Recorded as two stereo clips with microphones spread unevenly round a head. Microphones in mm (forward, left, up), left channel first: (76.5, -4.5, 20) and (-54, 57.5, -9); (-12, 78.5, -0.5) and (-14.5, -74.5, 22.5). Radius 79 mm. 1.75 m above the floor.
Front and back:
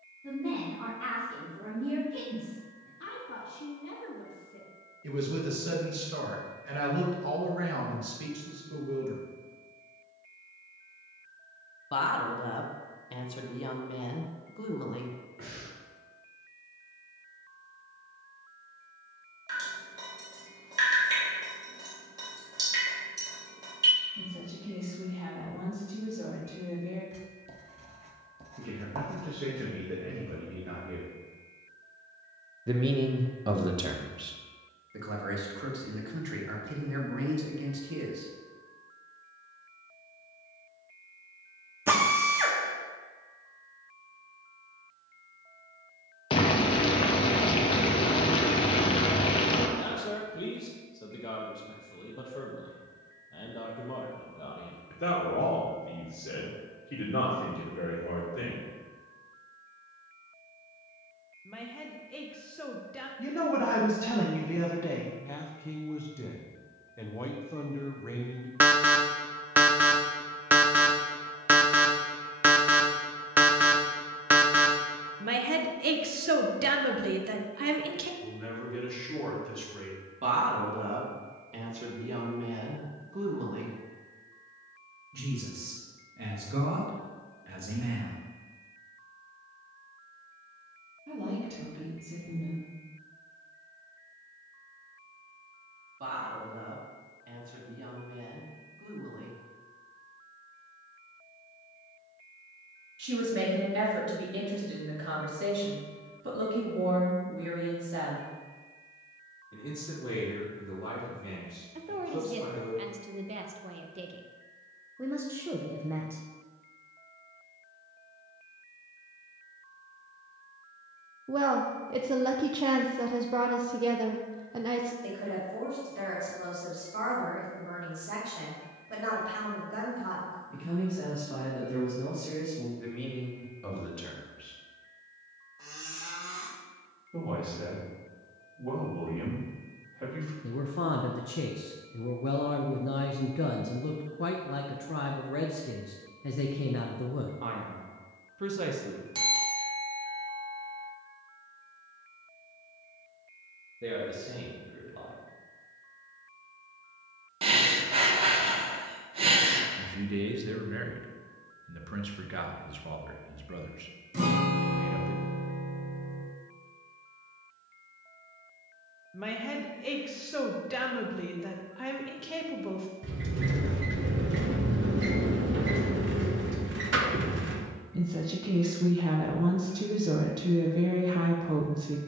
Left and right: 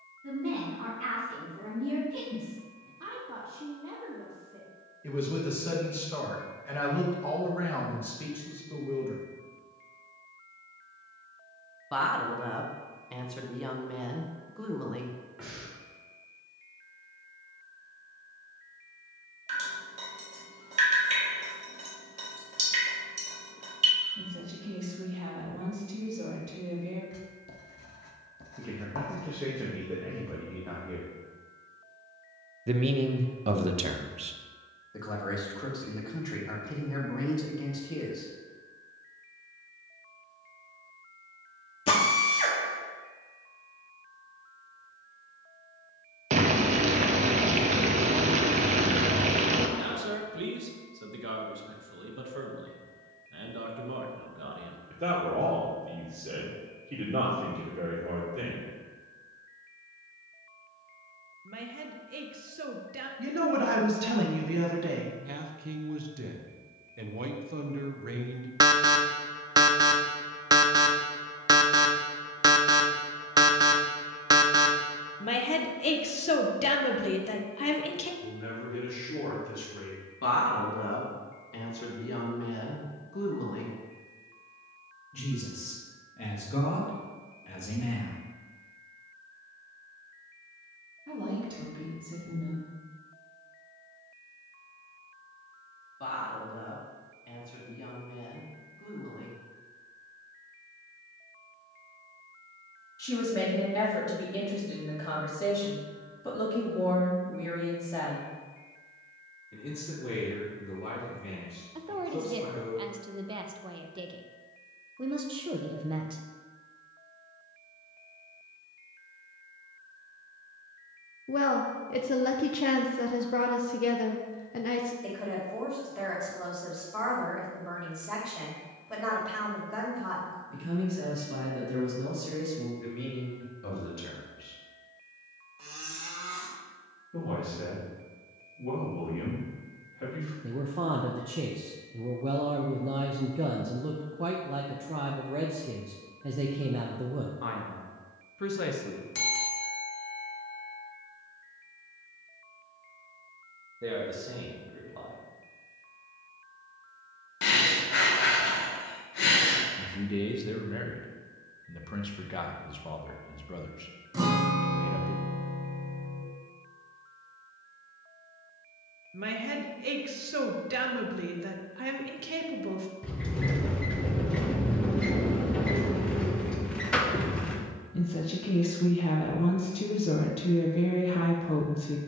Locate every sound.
0.2 s a woman speaking: 125° right, 2.5 m; by 2.9 s 165° right, 3 m
3.0 s a woman speaking: 20° right, 1.4 m
5.0 s a man speaking: 170° left, 1.6 m
11.9 s a woman speaking: 5° right, 1.0 m
15.4 s breathing: 170° right, 2.5 m
19.5 s dripping: 135° right, 1.6 m
24.1 s a woman speaking: 130° right, 2.5 m
27.1 s writing: 110° left, 1.2 m
28.6 s a man speaking: 170° right, 1.2 m
32.7 s a man speaking: 140° right, 0.7 m
34.9 s a man speaking: 155° left, 1.6 m
41.9 s a drill: 75° left, 1.2 m
46.3 s boiling: 65° right, 0.5 m
49.8 s a man speaking: 90° right, 1.2 m
54.9 s a man speaking: 40° right, 1.4 m
61.5 s a woman speaking: 105° right, 0.6 m
63.2 s a woman speaking: 95° right, 1.4 m
65.2 s a man speaking: 90° right, 0.8 m
68.6 s an alarm: 155° right, 0.6 m
75.2 s a woman speaking: 140° left, 0.9 m
78.2 s a man speaking: 60° left, 2.5 m
80.2 s a woman speaking: 110° left, 1.9 m
85.1 s a man speaking: 140° left, 1.5 m
91.1 s a woman speaking: 150° right, 3 m
96.0 s a woman speaking: 125° left, 2.5 m
103.0 s a woman speaking: 160° left, 2.5 m
109.5 s a man speaking: 35° left, 3.5 m
111.8 s a woman speaking: 150° right, 0.7 m
115.0 s a woman speaking: 125° right, 0.8 m
121.3 s a woman speaking: 95° left, 0.5 m
125.0 s a woman speaking: 175° right, 2.5 m
130.5 s a man speaking: 105° right, 1.6 m
132.8 s a man speaking: 55° left, 2.0 m
135.6 s a squeak: 135° right, 1.8 m
137.1 s a man speaking: 95° left, 2.5 m
140.4 s a man speaking: 35° right, 0.6 m
147.4 s a man speaking: 110° left, 0.8 m
149.2 s a bell: 95° left, 1.5 m
153.8 s a man speaking: 155° right, 1.4 m
157.4 s breathing: 105° left, 0.7 m
159.8 s a man speaking: 155° left, 1.0 m
164.1 s a guitar: 155° right, 1.3 m
169.1 s a woman speaking: 115° right, 0.9 m
173.0 s a sliding door: 175° left, 0.8 m
177.9 s a woman speaking: 105° left, 0.7 m